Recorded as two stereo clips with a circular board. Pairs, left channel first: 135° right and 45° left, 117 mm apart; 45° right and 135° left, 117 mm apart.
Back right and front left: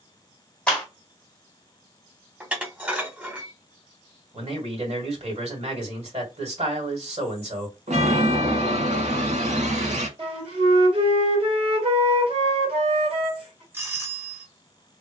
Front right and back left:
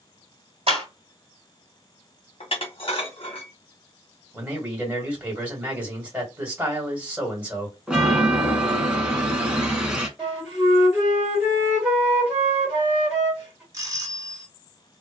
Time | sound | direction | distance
0.7 | a clap | 145° left | 1.5 m
2.4 | dishes clattering | 30° right | 0.9 m
4.3 | a man speaking | 60° left | 1.9 m
7.9 | a chime | 50° left | 0.8 m
10.2 | a flute | 55° left | 1.9 m
13.7 | a doorbell | 105° left | 1.8 m